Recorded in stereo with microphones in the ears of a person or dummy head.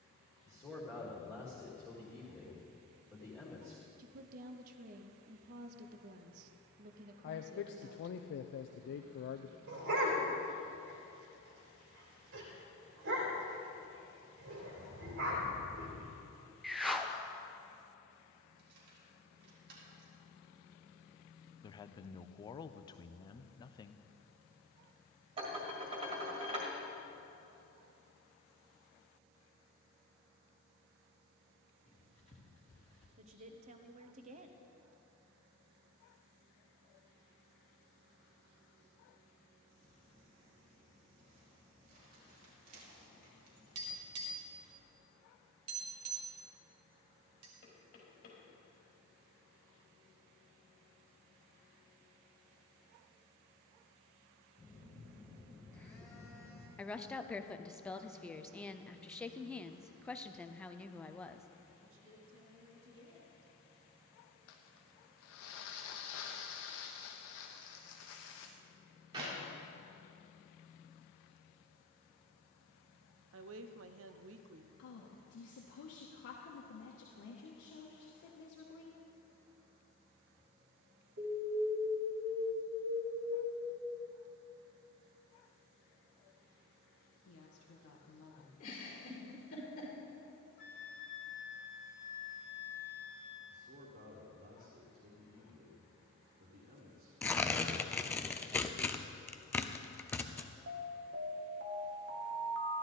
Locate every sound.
0.5 s a man speaking: 5° left (ahead or behind), 1.6 m
4.0 s a woman speaking: 50° right (ahead or behind), 0.7 m
7.2 s a man speaking: 60° left (ahead or behind), 0.6 m
9.7 s a dog barking: 60° right (ahead or behind), 2.5 m
16.6 s a whoosh: centre (ahead or behind), 0.8 m
18.6 s keys jangling: 60° right (ahead or behind), 3.5 m
21.6 s a man speaking: 25° left (ahead or behind), 0.5 m
25.4 s dishes clattering: 35° right (ahead or behind), 1.9 m
31.9 s writing: 5° left (ahead or behind), 1.8 m
33.2 s a woman speaking: 45° right (ahead or behind), 0.9 m
39.7 s crumpling: 45° right (ahead or behind), 4 m
43.8 s tapping: 25° right (ahead or behind), 0.8 m
47.6 s knocking: 55° left (ahead or behind), 4 m
54.6 s a phone buzzing: 10° left (ahead or behind), 1.9 m
56.8 s a woman speaking: 5° left (ahead or behind), 0.6 m
61.8 s a woman speaking: 80° right, 3.5 m
64.5 s crumpling: 75° left (ahead or behind), 1.0 m
69.1 s a clap: 25° right (ahead or behind), 3.5 m
73.3 s a woman speaking: 80° right, 0.7 m
74.8 s a woman speaking: 65° left (ahead or behind), 1.2 m
81.2 s an alarm: 60° right (ahead or behind), 4 m
87.2 s a woman speaking: 90° left, 1.9 m
88.6 s a giggle: 45° left (ahead or behind), 5 m
90.6 s a flute: 75° left (ahead or behind), 1.6 m
93.5 s a man speaking: 50° right (ahead or behind), 1.6 m
97.2 s tearing paper: 10° left (ahead or behind), 0.6 m
100.7 s an alarm: 50° right (ahead or behind), 1.0 m